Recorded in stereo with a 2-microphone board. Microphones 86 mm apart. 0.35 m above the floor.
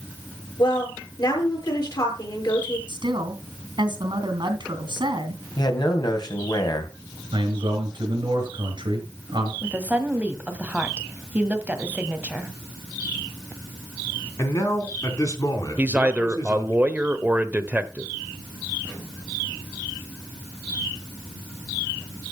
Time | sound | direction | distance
0.6 | a woman speaking | 55° left (ahead or behind) | 6 m
2.9 | a woman speaking | 70° right (ahead or behind) | 2.5 m
5.6 | a man speaking | 60° left (ahead or behind) | 3 m
7.3 | a man speaking | 65° right (ahead or behind) | 5 m
9.6 | a woman speaking | 15° right (ahead or behind) | 1.7 m
14.4 | a man speaking | 45° left (ahead or behind) | 3.5 m
15.8 | a man speaking | 20° right (ahead or behind) | 1.1 m